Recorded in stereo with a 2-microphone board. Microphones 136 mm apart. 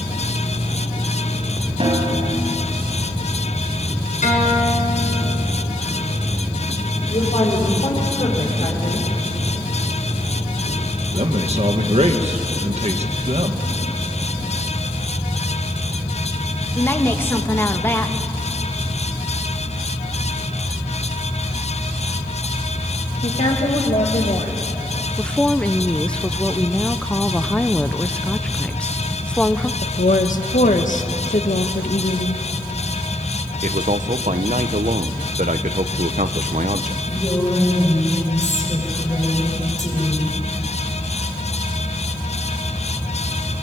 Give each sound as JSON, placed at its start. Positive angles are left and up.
{"t": 1.8, "sound": "a snare drum", "side_deg": -45, "distance_m": 4.0}
{"t": 4.2, "sound": "a guitar", "side_deg": 75, "distance_m": 4.0}
{"t": 7.1, "sound": "a woman speaking", "side_deg": 55, "distance_m": 5.0}
{"t": 11.1, "sound": "a man speaking", "side_deg": -55, "distance_m": 1.4}
{"t": 16.8, "sound": "a woman speaking", "side_deg": 15, "distance_m": 1.5}
{"t": 23.2, "sound": "a woman speaking", "side_deg": 60, "distance_m": 1.8}
{"t": 25.2, "sound": "a woman speaking", "side_deg": 10, "distance_m": 0.6}
{"t": 29.8, "sound": "a woman speaking", "side_deg": 75, "distance_m": 1.5}
{"t": 33.6, "sound": "a man speaking", "side_deg": -75, "distance_m": 0.8}
{"t": 37.1, "sound": "a woman speaking", "side_deg": 30, "distance_m": 5.5}